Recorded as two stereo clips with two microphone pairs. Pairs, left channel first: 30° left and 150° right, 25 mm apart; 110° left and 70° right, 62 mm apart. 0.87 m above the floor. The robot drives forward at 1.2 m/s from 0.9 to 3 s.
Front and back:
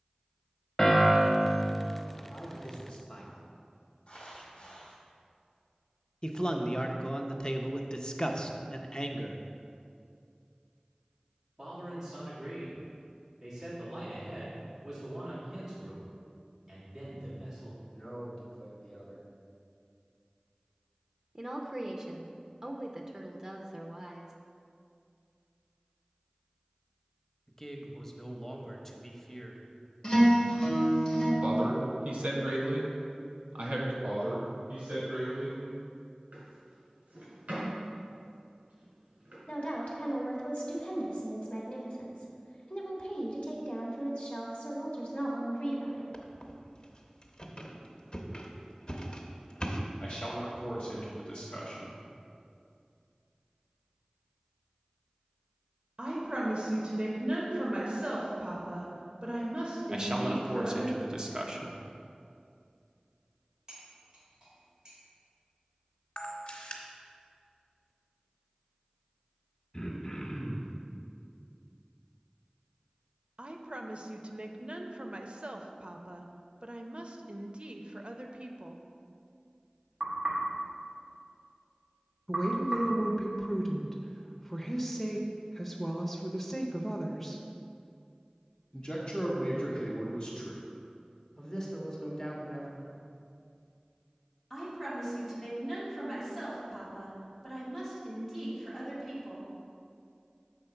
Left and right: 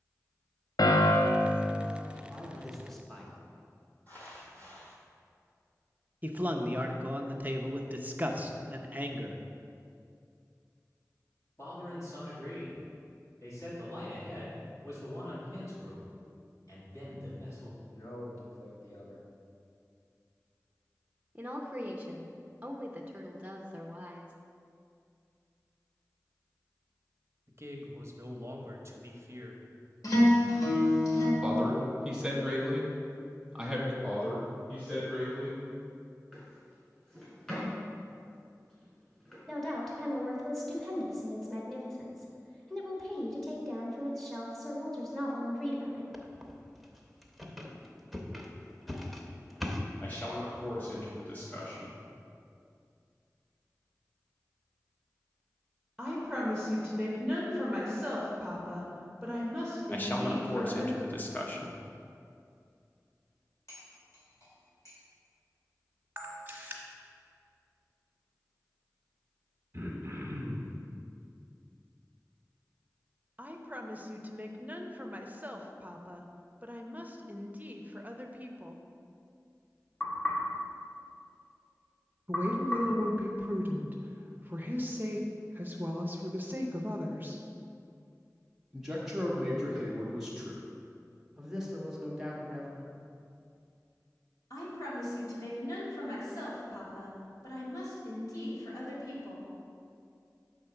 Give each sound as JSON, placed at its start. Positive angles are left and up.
{"t": 0.8, "sound": "a piano", "azimuth_deg": 100, "distance_m": 0.6}
{"t": 2.3, "sound": "a man speaking", "azimuth_deg": 15, "distance_m": 1.8}
{"t": 4.1, "sound": "footsteps", "azimuth_deg": 60, "distance_m": 1.4}
{"t": 6.2, "sound": "a man speaking", "azimuth_deg": -15, "distance_m": 0.5}
{"t": 11.6, "sound": "a man speaking", "azimuth_deg": 140, "distance_m": 2.0}
{"t": 17.9, "sound": "a man speaking", "azimuth_deg": 95, "distance_m": 1.7}
{"t": 21.4, "sound": "a woman speaking", "azimuth_deg": -110, "distance_m": 0.5}
{"t": 27.5, "sound": "a man speaking", "azimuth_deg": -40, "distance_m": 0.8}
{"t": 30.0, "sound": "a guitar", "azimuth_deg": 85, "distance_m": 1.5}
{"t": 31.4, "sound": "a man speaking", "azimuth_deg": -155, "distance_m": 1.4}
{"t": 34.0, "sound": "a man speaking", "azimuth_deg": 175, "distance_m": 1.9}
{"t": 36.3, "sound": "a drawer", "azimuth_deg": -170, "distance_m": 2.5}
{"t": 39.5, "sound": "a woman speaking", "azimuth_deg": 40, "distance_m": 1.2}
{"t": 46.1, "sound": "a squeak", "azimuth_deg": 25, "distance_m": 0.6}
{"t": 50.0, "sound": "a man speaking", "azimuth_deg": 55, "distance_m": 1.6}
{"t": 56.0, "sound": "a woman speaking", "azimuth_deg": -160, "distance_m": 0.9}
{"t": 59.9, "sound": "a man speaking", "azimuth_deg": 160, "distance_m": 0.7}
{"t": 63.7, "sound": "cutlery clinking", "azimuth_deg": 145, "distance_m": 2.0}
{"t": 66.2, "sound": "a camera shutter", "azimuth_deg": -10, "distance_m": 1.0}
{"t": 69.7, "sound": "throat clearing", "azimuth_deg": -20, "distance_m": 1.1}
{"t": 73.4, "sound": "a woman speaking", "azimuth_deg": -125, "distance_m": 0.5}
{"t": 80.0, "sound": "knocking", "azimuth_deg": 165, "distance_m": 1.5}
{"t": 82.3, "sound": "a woman speaking", "azimuth_deg": -55, "distance_m": 0.6}
{"t": 88.7, "sound": "a man speaking", "azimuth_deg": 20, "distance_m": 0.8}
{"t": 91.4, "sound": "a man speaking", "azimuth_deg": 5, "distance_m": 1.1}
{"t": 94.5, "sound": "a woman speaking", "azimuth_deg": 115, "distance_m": 2.0}